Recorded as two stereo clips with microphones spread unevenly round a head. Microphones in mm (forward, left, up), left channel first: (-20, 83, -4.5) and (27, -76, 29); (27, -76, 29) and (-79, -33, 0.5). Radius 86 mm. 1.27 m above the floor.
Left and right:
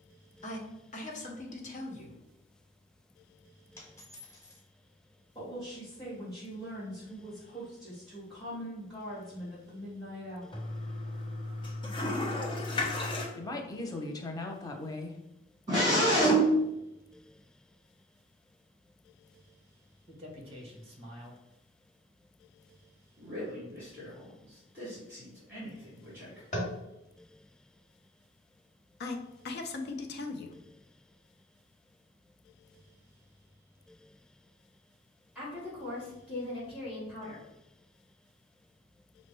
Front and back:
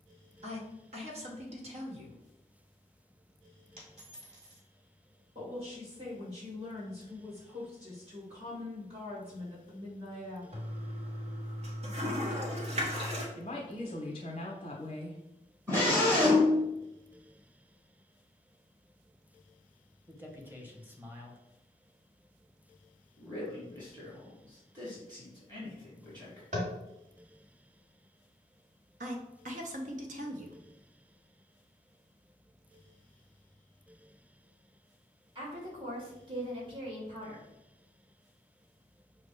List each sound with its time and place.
0.4 s a woman speaking: 145° left, 1.1 m
3.8 s a dropped coin: 170° right, 1.7 m
5.3 s a woman speaking: 165° right, 2 m
10.5 s a toilet flushing: 165° left, 1.0 m
13.3 s a woman speaking: 40° left, 0.6 m
15.7 s a scream: 145° right, 1.7 m
20.1 s a man speaking: 135° right, 1.2 m
23.2 s a man speaking: 155° right, 2 m
26.5 s tapping: 155° left, 1.4 m
29.0 s a woman speaking: 135° left, 0.6 m
35.4 s a woman speaking: 155° right, 1.9 m